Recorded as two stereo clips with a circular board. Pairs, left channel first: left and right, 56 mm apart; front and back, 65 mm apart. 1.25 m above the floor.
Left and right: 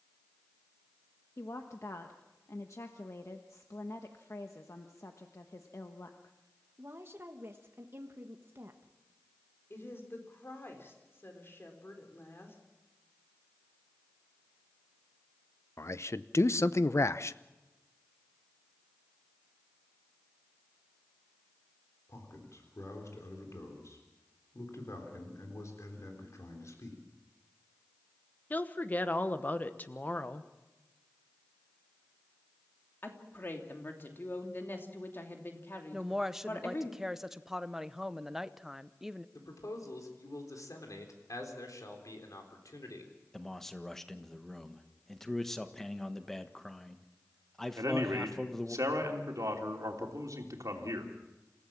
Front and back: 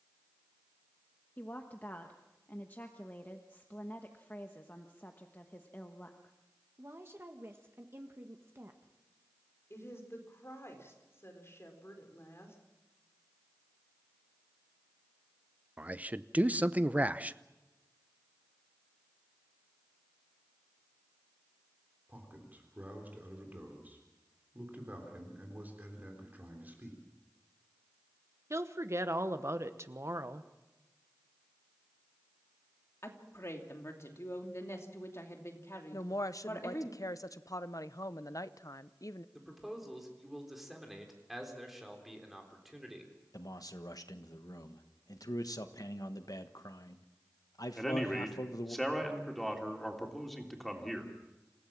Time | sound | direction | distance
1.4 | a woman speaking | 60° left | 1.2 m
6.8 | a woman speaking | 130° right | 1.3 m
9.7 | a woman speaking | 45° left | 4 m
15.8 | a man speaking | 115° left | 0.7 m
22.1 | a man speaking | 115° left | 3.5 m
28.5 | a woman speaking | 145° left | 1.1 m
33.0 | a woman speaking | 45° left | 2.5 m
35.9 | a woman speaking | 5° right | 0.8 m
39.4 | a man speaking | 95° left | 4 m
43.3 | a man speaking | 10° left | 1.4 m
47.8 | a man speaking | 90° right | 3 m